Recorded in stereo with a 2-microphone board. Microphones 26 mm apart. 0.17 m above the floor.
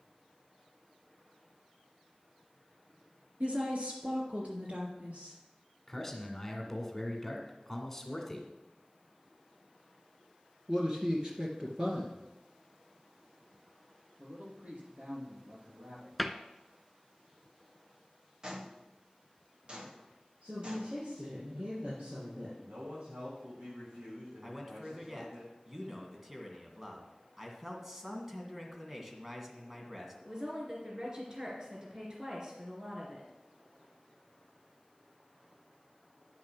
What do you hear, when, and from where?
3.4 s a woman speaking: 60° right (ahead or behind), 3 m; by 5.4 s 65° right (ahead or behind), 4.5 m
5.9 s a man speaking: 10° left (ahead or behind), 1.9 m
10.7 s a man speaking: 35° right (ahead or behind), 2 m
14.2 s a man speaking: 75° right (ahead or behind), 5 m
16.2 s a cupboard door: centre (ahead or behind), 0.7 m
18.4 s footsteps: 25° right (ahead or behind), 1.4 m; by 21.0 s 40° right (ahead or behind), 4 m
20.4 s a woman speaking: 70° right (ahead or behind), 4 m
22.6 s a man speaking: 60° right (ahead or behind), 6 m
24.4 s a man speaking: 10° right (ahead or behind), 1.8 m
30.2 s a woman speaking: 25° right (ahead or behind), 3 m